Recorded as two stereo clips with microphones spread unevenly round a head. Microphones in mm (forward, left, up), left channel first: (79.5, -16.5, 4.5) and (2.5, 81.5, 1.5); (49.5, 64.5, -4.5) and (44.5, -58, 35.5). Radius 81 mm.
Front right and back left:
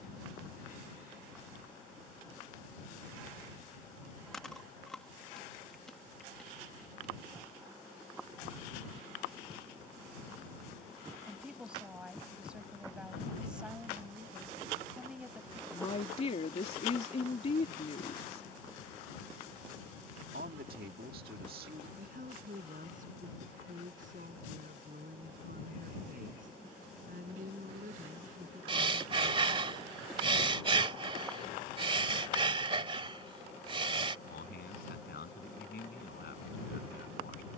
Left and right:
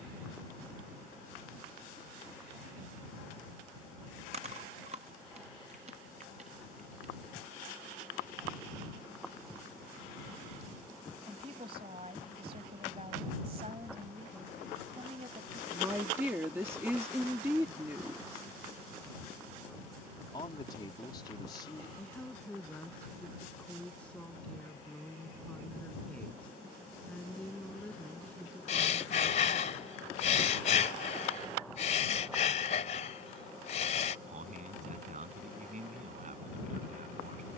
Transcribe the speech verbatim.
My dear, this is indeed new. On the table stood a suit. I held her once with the cold soft air blowing from her face, mending a little with the All hands sat down to the evening meal after the good day of washing.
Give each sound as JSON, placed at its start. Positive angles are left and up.
{"t": 4.3, "sound": "chewing", "azimuth_deg": -140}
{"t": 11.3, "sound": "a woman speaking", "azimuth_deg": -145}
{"t": 15.7, "sound": "a woman speaking", "azimuth_deg": -15}
{"t": 20.3, "sound": "a man speaking", "azimuth_deg": 160}
{"t": 22.0, "sound": "a woman speaking", "azimuth_deg": 175}
{"t": 28.7, "sound": "breathing", "azimuth_deg": 130}
{"t": 34.3, "sound": "a man speaking", "azimuth_deg": -70}